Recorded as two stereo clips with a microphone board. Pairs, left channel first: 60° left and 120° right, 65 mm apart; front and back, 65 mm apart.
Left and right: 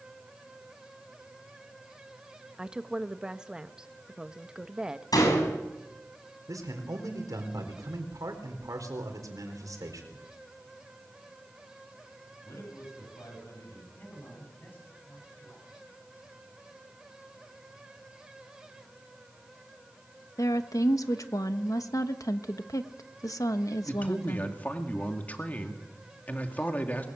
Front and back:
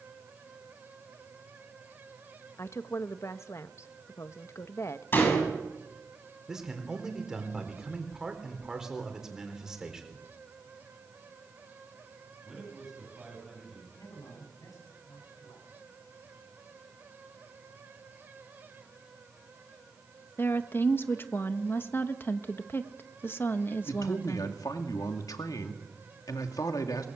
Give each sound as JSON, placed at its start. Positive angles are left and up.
{"t": 2.6, "sound": "a woman speaking", "azimuth_deg": -40, "distance_m": 1.0}
{"t": 5.1, "sound": "a door slam", "azimuth_deg": 55, "distance_m": 7.5}
{"t": 6.5, "sound": "a man speaking", "azimuth_deg": -100, "distance_m": 4.0}
{"t": 12.4, "sound": "a man speaking", "azimuth_deg": 95, "distance_m": 9.0}
{"t": 14.0, "sound": "a man speaking", "azimuth_deg": 5, "distance_m": 9.5}
{"t": 20.4, "sound": "a woman speaking", "azimuth_deg": 50, "distance_m": 1.4}
{"t": 23.9, "sound": "a man speaking", "azimuth_deg": 0, "distance_m": 2.0}